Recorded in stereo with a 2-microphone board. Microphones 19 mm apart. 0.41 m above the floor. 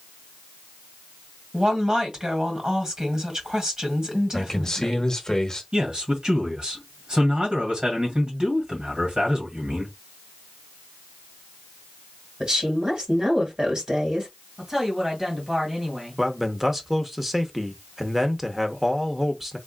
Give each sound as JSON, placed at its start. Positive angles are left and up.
{"t": 1.5, "sound": "a woman speaking", "side_deg": -45, "distance_m": 1.9}
{"t": 4.3, "sound": "a man speaking", "side_deg": 35, "distance_m": 1.0}
{"t": 5.7, "sound": "a man speaking", "side_deg": -65, "distance_m": 1.7}
{"t": 12.4, "sound": "a woman speaking", "side_deg": -50, "distance_m": 1.7}
{"t": 14.6, "sound": "a man speaking", "side_deg": -20, "distance_m": 1.4}
{"t": 16.2, "sound": "a man speaking", "side_deg": -20, "distance_m": 0.8}